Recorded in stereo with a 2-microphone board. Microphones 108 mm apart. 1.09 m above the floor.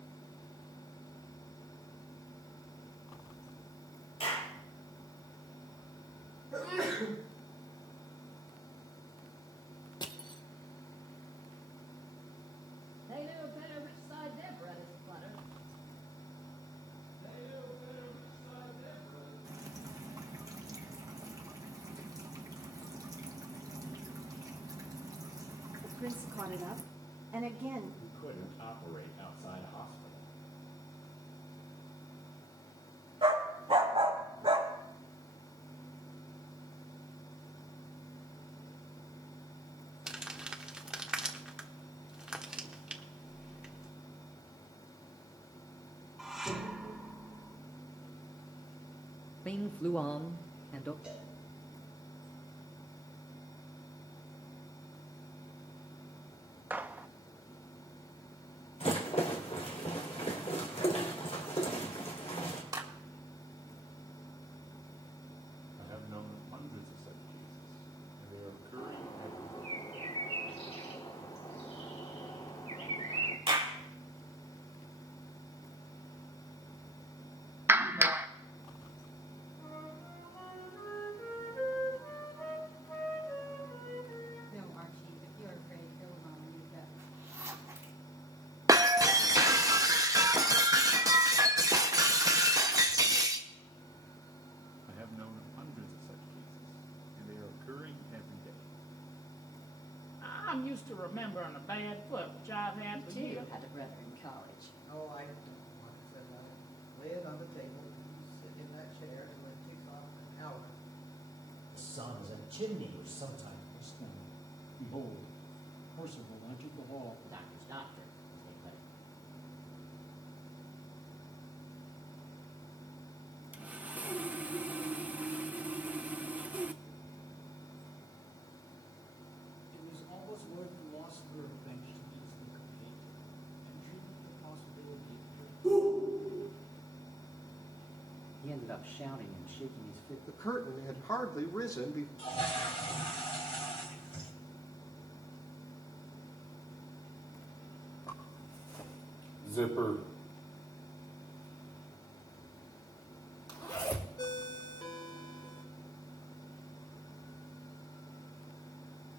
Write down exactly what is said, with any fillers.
They knew better which side their bread is buttered. They knew better which side their bread is buttered. The prince caught it up, and again we couldn't operate outside a hospital. Thing flew on and up. I have known hundreds of such cases, and they are occurring everywhere. I'm used to remembering a bad foot, which I've had for years. You had a brother in college. Oh, I don't. Like I said, I lay it on the table, sit in that chair, and it takes off an hour. The sun is a chimney which sometimes will smell. Behold, Percival entered the hall. Doctor's doctor. Take credit. Worth the loss of her revenge to easily create and treated the possibility of He ended up shouting and shaking his fist. The curtain had hardly risen before. Zipper.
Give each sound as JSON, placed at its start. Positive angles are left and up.
{"t": 4.2, "sound": "a clap", "side_deg": 70, "distance_m": 5.5}
{"t": 6.5, "sound": "a sneeze", "side_deg": 5, "distance_m": 8.0}
{"t": 10.0, "sound": "crushing", "side_deg": 45, "distance_m": 0.7}
{"t": 13.1, "sound": "a woman speaking", "side_deg": -35, "distance_m": 1.6}
{"t": 17.2, "sound": "a woman speaking", "side_deg": 50, "distance_m": 9.0}
{"t": 19.4, "sound": "dripping", "side_deg": -35, "distance_m": 0.9}
{"t": 25.8, "sound": "a woman speaking", "side_deg": -30, "distance_m": 1.5}
{"t": 28.0, "sound": "a man speaking", "side_deg": 70, "distance_m": 3.0}
{"t": 33.2, "sound": "a dog barking", "side_deg": -60, "distance_m": 3.0}
{"t": 40.1, "sound": "crumpling", "side_deg": -5, "distance_m": 1.2}
{"t": 46.2, "sound": "dishes clattering", "side_deg": -5, "distance_m": 2.0}
{"t": 49.5, "sound": "a man speaking", "side_deg": 15, "distance_m": 0.7}
{"t": 51.0, "sound": "a cowbell", "side_deg": -10, "distance_m": 6.5}
{"t": 56.7, "sound": "a gunshot", "side_deg": -15, "distance_m": 0.6}
{"t": 58.8, "sound": "a rattle", "side_deg": 85, "distance_m": 3.5}
{"t": 62.7, "sound": "a clap", "side_deg": -40, "distance_m": 1.9}
{"t": 65.8, "sound": "a man speaking", "side_deg": -35, "distance_m": 6.0}
{"t": 68.8, "sound": "a bird", "side_deg": 65, "distance_m": 4.0}
{"t": 73.5, "sound": "a clap", "side_deg": -55, "distance_m": 2.5}
{"t": 77.7, "sound": "a clap", "side_deg": -20, "distance_m": 0.7}
{"t": 79.6, "sound": "a flute", "side_deg": 25, "distance_m": 6.0}
{"t": 84.5, "sound": "a woman speaking", "side_deg": 15, "distance_m": 4.5}
{"t": 87.0, "sound": "a zipper", "side_deg": -30, "distance_m": 2.0}
{"t": 88.7, "sound": "breaking glass", "side_deg": -35, "distance_m": 0.8}
{"t": 94.9, "sound": "a man speaking", "side_deg": -25, "distance_m": 1.0}
{"t": 100.2, "sound": "a woman speaking", "side_deg": 30, "distance_m": 1.4}
{"t": 102.9, "sound": "a woman speaking", "side_deg": 40, "distance_m": 1.9}
{"t": 104.8, "sound": "a man speaking", "side_deg": 60, "distance_m": 7.5}
{"t": 111.7, "sound": "a man speaking", "side_deg": -65, "distance_m": 5.0}
{"t": 113.7, "sound": "a man speaking", "side_deg": 75, "distance_m": 5.5}
{"t": 117.2, "sound": "a man speaking", "side_deg": -30, "distance_m": 3.5}
{"t": 123.5, "sound": "sawing", "side_deg": -15, "distance_m": 0.6}
{"t": 129.7, "sound": "a man speaking", "side_deg": 80, "distance_m": 4.5}
{"t": 135.6, "sound": "a shout", "side_deg": 5, "distance_m": 2.0}
{"t": 138.4, "sound": "a man speaking", "side_deg": 20, "distance_m": 2.0}
{"t": 140.3, "sound": "a man speaking", "side_deg": 35, "distance_m": 1.2}
{"t": 142.2, "sound": "a toilet flushing", "side_deg": 60, "distance_m": 1.9}
{"t": 148.1, "sound": "a zipper", "side_deg": 40, "distance_m": 2.5}
{"t": 154.2, "sound": "a ringtone", "side_deg": 40, "distance_m": 1.1}